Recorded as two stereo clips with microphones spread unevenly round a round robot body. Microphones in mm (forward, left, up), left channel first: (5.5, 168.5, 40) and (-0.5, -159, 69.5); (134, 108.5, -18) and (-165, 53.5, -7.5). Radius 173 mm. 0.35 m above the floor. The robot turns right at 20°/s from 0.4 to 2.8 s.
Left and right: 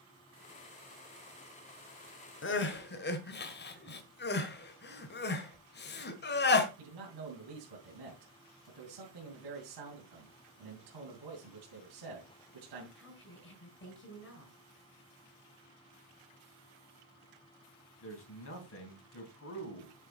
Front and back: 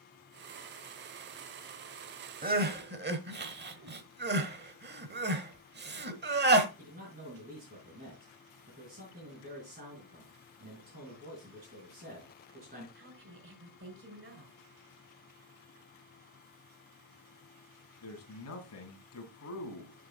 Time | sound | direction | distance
2.4 | crying | 130° left | 1.3 m
6.8 | a man speaking | 105° right | 3 m
12.9 | a woman speaking | 140° left | 5 m
18.0 | a man speaking | 45° left | 3 m